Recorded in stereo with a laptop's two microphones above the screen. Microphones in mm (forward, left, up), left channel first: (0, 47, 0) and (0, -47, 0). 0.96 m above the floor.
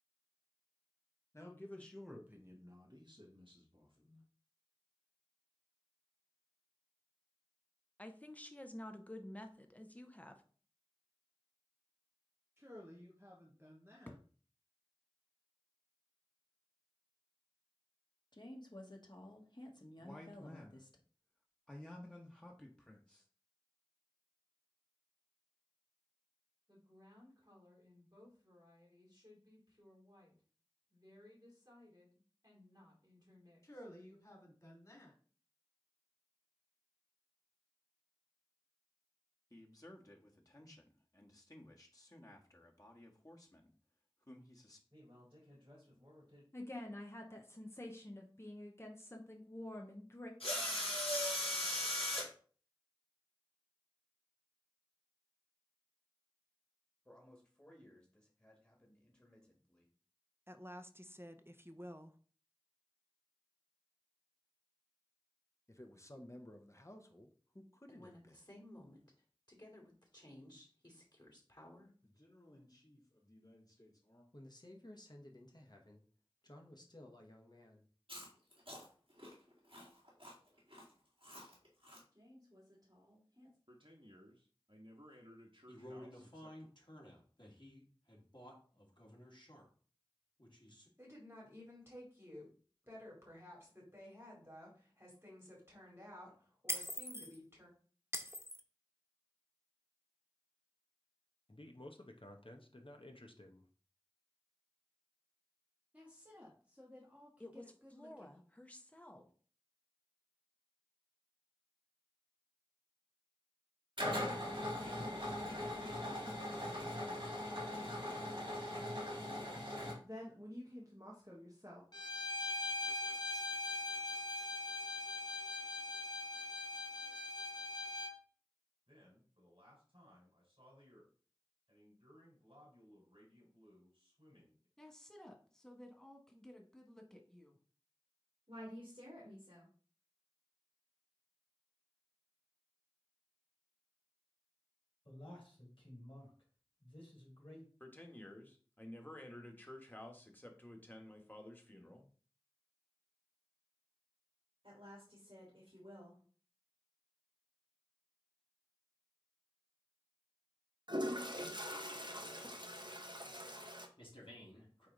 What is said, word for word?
Now give us your opinion, Noddy, said Missus Boffin. I think she has not a good method, as you have. Surely you haven't done that. James was a tall, handsome young White fellow man. This time. I am an unhappy prince. The ground color in both varieties should be pure white, very decided and not intermixed. Surely you haven't done that. He observed it with attention, and distinguished soon after a body of horsemen, whom he suspected. Meanwhile, Dick had dressed with warranted. Again, I had that sensation of being against something warm and great. For almost four years, this had happened intermittently. At last he said, if you will. If it was some member of the household, who could it have been? And when at the same moment, together with the change, he secures power. The General-in-Chief of the United States Army. When the Savior ascended into heaven, John was still a young man. James was a tall, handsome... For ten years, I never entered a church. He wrote in a fine turnout that he had bought of Governor Sharp, which he... They did not even take you. Better, perhaps, that they had, though, as things have turned out, or seem to be turned... Indeed, most of the contents did not interest him. Now sit up, so that all can it get was a good Flora look at herself. Then, when you came to Moscow yourself... Then, for the last time, I saw the earth, an enduring globule of radiant blue, swimming. Now sit up, so that all can get a good look at you. Why do you stare at me so? Alas, said King Mark, this is a great... For ten years, I never entered a church house except to attend my father's funeral. At last he said, if you will. Mister Vane.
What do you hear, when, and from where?
1.3 s a man speaking: 30° left (ahead or behind), 1.3 m; by 4.2 s 75° right (ahead or behind), 2.5 m
8.0 s a woman speaking: 15° left (ahead or behind), 0.7 m
12.6 s a man speaking: 25° right (ahead or behind), 0.9 m
14.1 s a thud: 20° left (ahead or behind), 1.1 m
18.3 s a woman speaking: 50° left (ahead or behind), 1.5 m
20.0 s a man speaking: 10° left (ahead or behind), 1.0 m
26.7 s a woman speaking: 45° right (ahead or behind), 3 m
33.6 s a man speaking: 40° left (ahead or behind), 3 m
39.5 s a man speaking: 40° left (ahead or behind), 1.5 m
44.9 s a man speaking: 50° right (ahead or behind), 3.5 m
46.5 s a woman speaking: 30° left (ahead or behind), 0.8 m
50.4 s a drill: 80° left, 3.5 m
57.0 s a man speaking: 25° left (ahead or behind), 1.8 m
60.5 s a woman speaking: 25° right (ahead or behind), 0.6 m
65.7 s a man speaking: 30° left (ahead or behind), 0.9 m
67.9 s a woman speaking: 50° left (ahead or behind), 2.5 m
72.0 s a man speaking: 45° left (ahead or behind), 3.5 m
74.3 s a man speaking: 50° left (ahead or behind), 1.1 m
78.1 s chewing: 65° right (ahead or behind), 2.5 m
82.1 s a woman speaking: 40° right (ahead or behind), 2.5 m
83.7 s a man speaking: 60° right (ahead or behind), 1.1 m
85.7 s a man speaking: 55° left (ahead or behind), 2.5 m
91.0 s a woman speaking: 25° right (ahead or behind), 2.5 m
96.7 s breaking glass: 30° right (ahead or behind), 0.8 m
101.5 s a man speaking: 70° left (ahead or behind), 0.9 m
105.9 s a woman speaking: 15° right (ahead or behind), 1.3 m
107.4 s a woman speaking: 15° left (ahead or behind), 0.7 m
114.0 s a drill: 60° right (ahead or behind), 4 m
120.0 s a woman speaking: 35° right (ahead or behind), 1.0 m
121.9 s a violin: 50° left (ahead or behind), 1.4 m
128.9 s a man speaking: 75° right (ahead or behind), 3.5 m
134.8 s a woman speaking: 5° left (ahead or behind), 1.7 m
138.5 s a woman speaking: 70° right (ahead or behind), 2.5 m
145.1 s a man speaking: 70° left (ahead or behind), 3.5 m
147.8 s a man speaking: 20° left (ahead or behind), 1.4 m
154.6 s a woman speaking: 70° right (ahead or behind), 3.5 m
160.9 s a toilet flushing: 55° right (ahead or behind), 0.7 m
164.0 s a man speaking: 65° left (ahead or behind), 1.8 m